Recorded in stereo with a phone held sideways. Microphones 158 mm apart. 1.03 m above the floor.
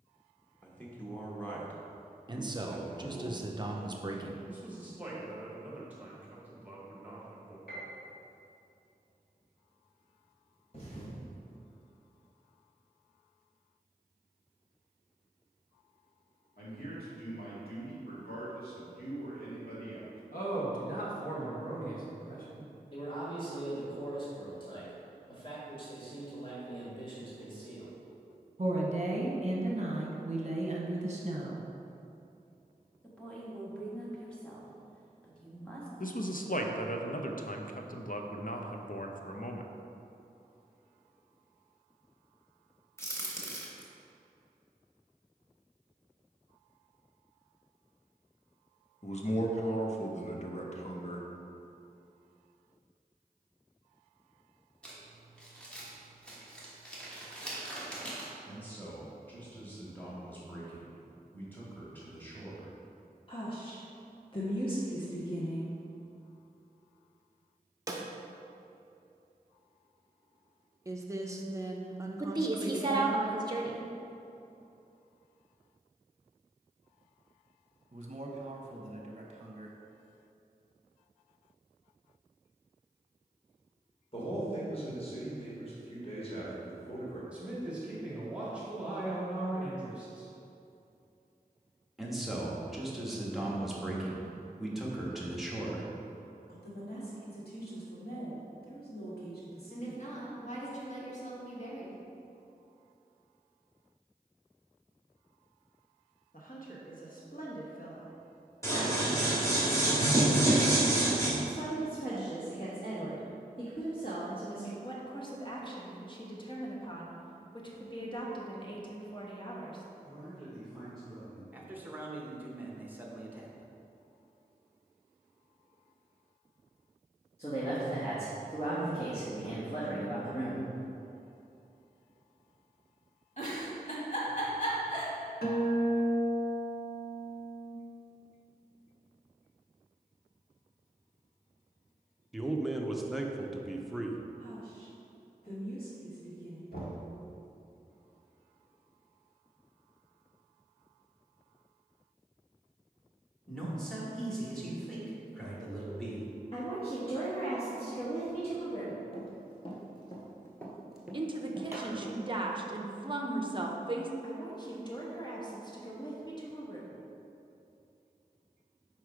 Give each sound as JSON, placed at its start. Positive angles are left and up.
{"t": 0.6, "sound": "a man speaking", "side_deg": 10, "distance_m": 0.8}
{"t": 2.3, "sound": "a man speaking", "side_deg": -30, "distance_m": 0.5}
{"t": 4.5, "sound": "a man speaking", "side_deg": -10, "distance_m": 1.5}
{"t": 7.7, "sound": "a piano", "side_deg": 80, "distance_m": 1.9}
{"t": 10.7, "sound": "a thud", "side_deg": 45, "distance_m": 1.5}
{"t": 16.6, "sound": "a man speaking", "side_deg": 75, "distance_m": 1.9}
{"t": 20.3, "sound": "a man speaking", "side_deg": 60, "distance_m": 1.3}
{"t": 22.9, "sound": "a man speaking", "side_deg": 40, "distance_m": 1.4}
{"t": 28.6, "sound": "a woman speaking", "side_deg": -45, "distance_m": 0.8}
{"t": 33.0, "sound": "a woman speaking", "side_deg": 5, "distance_m": 1.4}
{"t": 36.0, "sound": "a man speaking", "side_deg": 60, "distance_m": 0.5}
{"t": 43.0, "sound": "a crack", "side_deg": 20, "distance_m": 1.0}
{"t": 49.0, "sound": "a man speaking", "side_deg": 45, "distance_m": 0.7}
{"t": 54.8, "sound": "crumpling", "side_deg": 5, "distance_m": 1.2}
{"t": 58.5, "sound": "a man speaking", "side_deg": 10, "distance_m": 1.4}
{"t": 63.3, "sound": "a woman speaking", "side_deg": 35, "distance_m": 0.8}
{"t": 67.9, "sound": "a snare drum", "side_deg": -25, "distance_m": 0.6}
{"t": 70.8, "sound": "a woman speaking", "side_deg": -20, "distance_m": 0.6}
{"t": 72.2, "sound": "a woman speaking", "side_deg": -25, "distance_m": 0.5}
{"t": 77.9, "sound": "a man speaking", "side_deg": -40, "distance_m": 0.7}
{"t": 84.1, "sound": "a man speaking", "side_deg": 40, "distance_m": 1.5}
{"t": 87.3, "sound": "a man speaking", "side_deg": -5, "distance_m": 1.7}
{"t": 92.0, "sound": "a man speaking", "side_deg": 0, "distance_m": 1.1}
{"t": 96.5, "sound": "a woman speaking", "side_deg": 80, "distance_m": 1.9}
{"t": 99.7, "sound": "a woman speaking", "side_deg": 50, "distance_m": 1.3}
{"t": 106.3, "sound": "a woman speaking", "side_deg": 60, "distance_m": 1.0}
{"t": 108.6, "sound": "scissors", "side_deg": 20, "distance_m": 1.6}
{"t": 111.4, "sound": "a woman speaking", "side_deg": 65, "distance_m": 1.3}
{"t": 114.8, "sound": "a woman speaking", "side_deg": 30, "distance_m": 1.0}
{"t": 120.0, "sound": "a man speaking", "side_deg": 5, "distance_m": 1.4}
{"t": 121.5, "sound": "a man speaking", "side_deg": -10, "distance_m": 0.9}
{"t": 127.4, "sound": "a man speaking", "side_deg": 40, "distance_m": 1.2}
{"t": 133.4, "sound": "a giggle", "side_deg": 50, "distance_m": 1.3}
{"t": 135.4, "sound": "a guitar", "side_deg": 75, "distance_m": 1.0}
{"t": 142.3, "sound": "a man speaking", "side_deg": 0, "distance_m": 0.5}
{"t": 144.4, "sound": "a woman speaking", "side_deg": 70, "distance_m": 1.7}
{"t": 146.7, "sound": "knocking", "side_deg": 80, "distance_m": 1.4}
{"t": 153.5, "sound": "a man speaking", "side_deg": 5, "distance_m": 1.6}
{"t": 156.5, "sound": "a woman speaking", "side_deg": 40, "distance_m": 1.2}
{"t": 159.1, "sound": "running footsteps", "side_deg": 40, "distance_m": 1.8}
{"t": 161.1, "sound": "a woman speaking", "side_deg": -30, "distance_m": 0.6}
{"t": 164.2, "sound": "a woman speaking", "side_deg": 30, "distance_m": 1.0}